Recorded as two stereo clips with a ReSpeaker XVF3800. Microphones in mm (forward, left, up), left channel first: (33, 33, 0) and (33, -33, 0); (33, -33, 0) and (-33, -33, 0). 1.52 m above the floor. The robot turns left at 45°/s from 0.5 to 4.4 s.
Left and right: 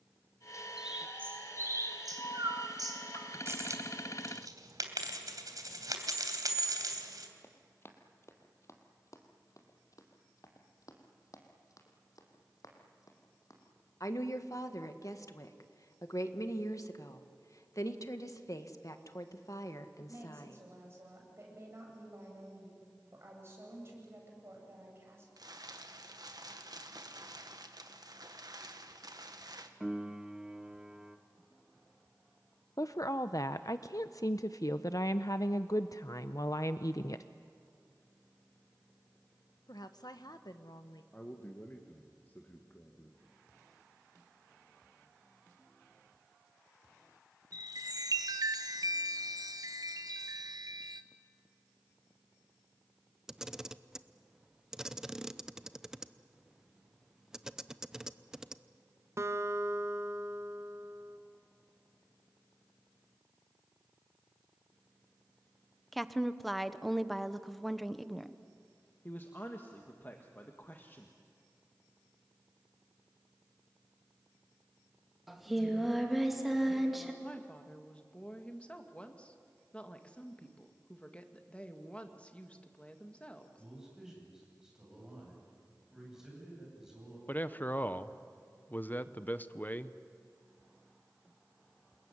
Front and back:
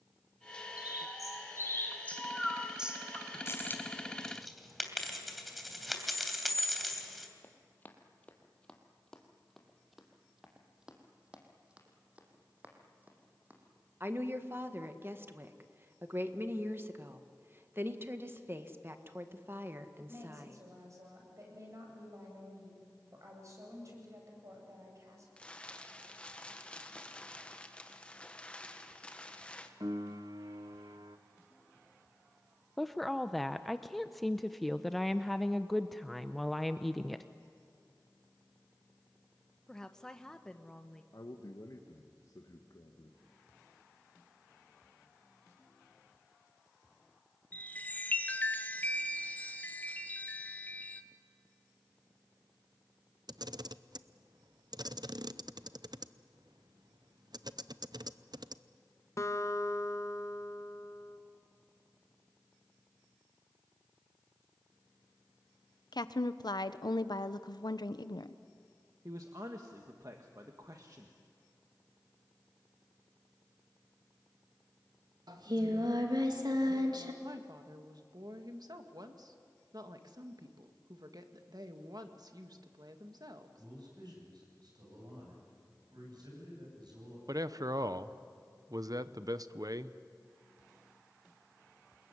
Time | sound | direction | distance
0.8 | a bird | 10° right | 3 m
3.5 | a dropped coin | 50° right | 3 m
7.4 | running footsteps | 45° left | 2 m
14.0 | a woman speaking | 125° left | 1.7 m
20.1 | a woman speaking | 140° right | 8 m
25.4 | crumpling | 75° right | 1.6 m
29.8 | a piano | 170° right | 1.1 m
32.8 | a woman speaking | 85° left | 0.6 m
39.7 | a woman speaking | 80° left | 1.2 m
41.1 | a man speaking | 30° left | 2.0 m
47.5 | a chime | 65° right | 1.2 m
53.3 | a camera shutter | 170° right | 0.6 m
59.2 | a guitar | 45° right | 1.4 m
65.9 | a woman speaking | straight ahead | 1.0 m
69.0 | a man speaking | 150° left | 1.5 m
75.3 | singing | 175° right | 2.5 m
77.2 | a woman speaking | 165° left | 2 m
83.6 | a man speaking | 170° right | 9.5 m
87.3 | a man speaking | 155° left | 0.8 m